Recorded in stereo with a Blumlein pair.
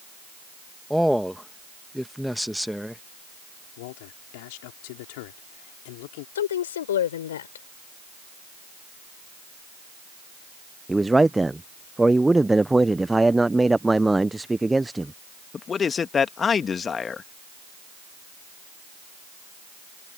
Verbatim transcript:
all, if necessary. Walter dashed up to the turret and looking... Something simpler than that. He was right then, for he would have been appointed if I had not made up my mind to speak against him. But what is it that I desire?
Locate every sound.
0.9 s a man speaking: straight ahead
3.8 s a man speaking: 50° left
6.3 s a woman speaking: 60° left
10.9 s a man speaking: 5° right
15.5 s a man speaking: 20° left